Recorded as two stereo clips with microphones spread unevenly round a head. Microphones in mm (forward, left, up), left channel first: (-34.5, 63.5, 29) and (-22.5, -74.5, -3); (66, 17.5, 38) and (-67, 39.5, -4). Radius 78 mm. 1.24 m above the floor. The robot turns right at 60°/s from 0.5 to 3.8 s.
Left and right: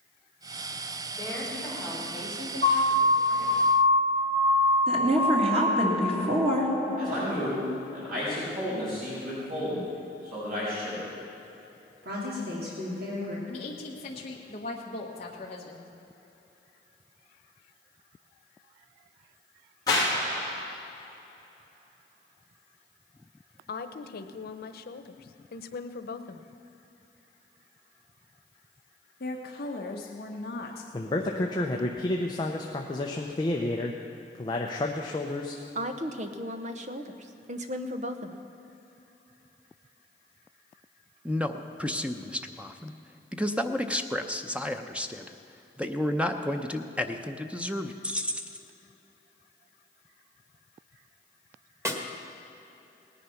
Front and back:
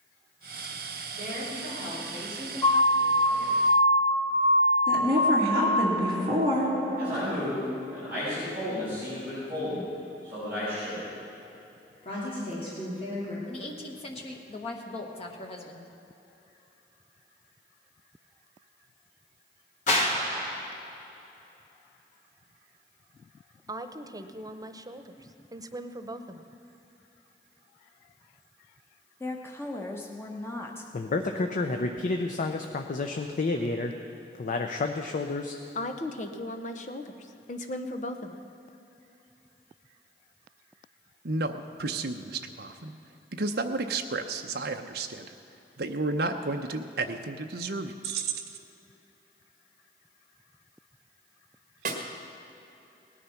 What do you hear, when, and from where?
1.1 s a woman speaking: 155° left, 5.5 m; by 3.6 s 55° right, 5.5 m
2.6 s a siren: 85° right, 3.5 m; by 5.8 s 5° right, 2 m
4.9 s a woman speaking: 125° right, 2.5 m
7.0 s a man speaking: 105° right, 6.5 m
12.0 s a woman speaking: 70° right, 3 m
13.5 s a woman speaking: 40° left, 1.2 m
19.9 s a gunshot: 25° left, 2.5 m
23.7 s a woman speaking: 110° left, 0.9 m
29.2 s a woman speaking: 65° left, 0.9 m
30.9 s a man speaking: 25° left, 0.8 m
35.8 s a woman speaking: 55° right, 0.9 m
41.2 s a man speaking: 170° right, 0.6 m
48.0 s keys jangling: 170° right, 0.7 m
51.9 s a snare drum: 155° right, 1.6 m